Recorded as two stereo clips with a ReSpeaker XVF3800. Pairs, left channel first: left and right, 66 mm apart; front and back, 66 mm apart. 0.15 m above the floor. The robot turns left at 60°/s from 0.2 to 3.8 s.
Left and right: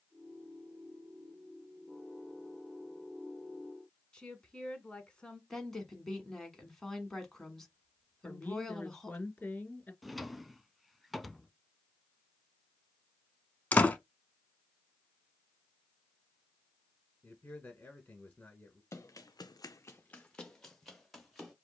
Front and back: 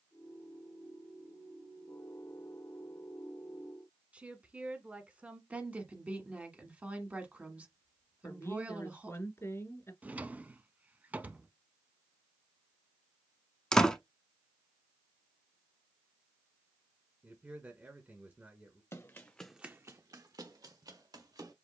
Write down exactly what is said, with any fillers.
She appeared like some. Then dip in beaten egg and fine breadcrumbs and broil on a hot. One thing. It appeared that everything was not yet.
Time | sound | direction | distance
4.1 | a woman speaking | 145° left | 1.3 m
5.5 | a woman speaking | 165° left | 1.4 m
8.2 | a woman speaking | 30° left | 2.5 m
10.0 | a drawer | straight behind | 0.5 m
13.7 | a door slam | 65° left | 0.7 m
17.2 | a man speaking | 140° left | 1.2 m
18.9 | running footsteps | 45° left | 1.0 m